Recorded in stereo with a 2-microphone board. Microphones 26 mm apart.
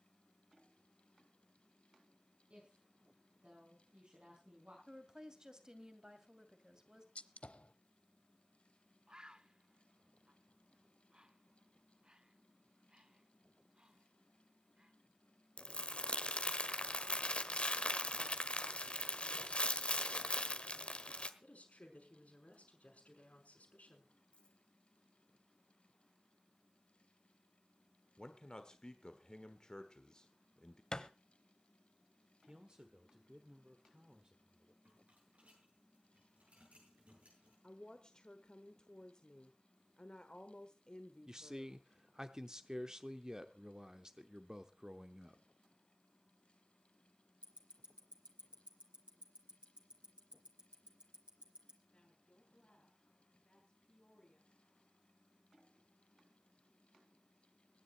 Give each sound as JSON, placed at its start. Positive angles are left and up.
{"t": 2.5, "sound": "a woman speaking", "side_deg": -60, "distance_m": 4.5}
{"t": 4.9, "sound": "a woman speaking", "side_deg": -30, "distance_m": 2.5}
{"t": 7.2, "sound": "a gunshot", "side_deg": 65, "distance_m": 0.7}
{"t": 9.1, "sound": "a bird", "side_deg": -35, "distance_m": 1.0}
{"t": 15.6, "sound": "crumpling", "side_deg": 55, "distance_m": 1.3}
{"t": 21.4, "sound": "a woman speaking", "side_deg": 75, "distance_m": 5.5}
{"t": 24.3, "sound": "a dropped coin", "side_deg": 40, "distance_m": 7.5}
{"t": 28.2, "sound": "a man speaking", "side_deg": 30, "distance_m": 1.3}
{"t": 30.9, "sound": "a thud", "side_deg": 30, "distance_m": 1.0}
{"t": 32.5, "sound": "a man speaking", "side_deg": -40, "distance_m": 1.6}
{"t": 34.9, "sound": "a rattle", "side_deg": -70, "distance_m": 8.5}
{"t": 37.6, "sound": "a woman speaking", "side_deg": 35, "distance_m": 1.1}
{"t": 41.3, "sound": "a man speaking", "side_deg": -25, "distance_m": 0.8}
{"t": 47.4, "sound": "ticking", "side_deg": -45, "distance_m": 3.0}
{"t": 51.9, "sound": "a woman speaking", "side_deg": 40, "distance_m": 9.5}